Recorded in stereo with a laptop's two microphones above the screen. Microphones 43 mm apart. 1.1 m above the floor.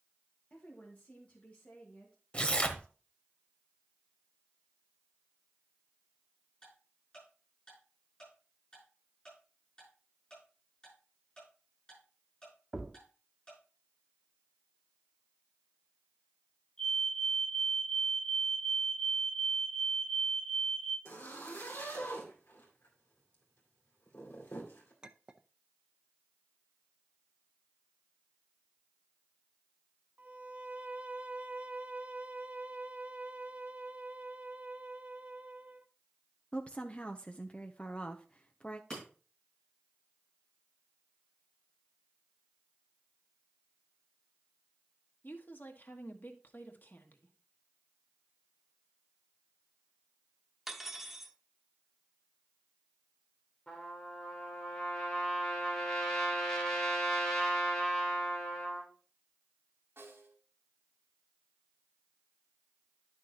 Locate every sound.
0.5 s a woman speaking: 35° left (ahead or behind), 1.5 m
2.3 s tearing paper: 30° left (ahead or behind), 1.0 m
6.6 s ticking: 15° left (ahead or behind), 6.5 m
12.7 s a thud: 10° right (ahead or behind), 1.0 m
16.8 s a fire alarm: 20° left (ahead or behind), 7 m
21.1 s a zipper: 65° left (ahead or behind), 2.5 m
25.0 s a clink: 20° right (ahead or behind), 0.6 m
30.2 s a violin: 35° right (ahead or behind), 0.5 m
36.5 s a woman speaking: 25° left (ahead or behind), 0.6 m
38.9 s breaking glass: 15° left (ahead or behind), 5 m
45.2 s a woman speaking: 50° left (ahead or behind), 1.3 m
50.7 s cutlery clinking: 5° right (ahead or behind), 1.1 m
53.7 s a trumpet: 20° left (ahead or behind), 2.5 m
60.0 s a snare drum: 75° right (ahead or behind), 3 m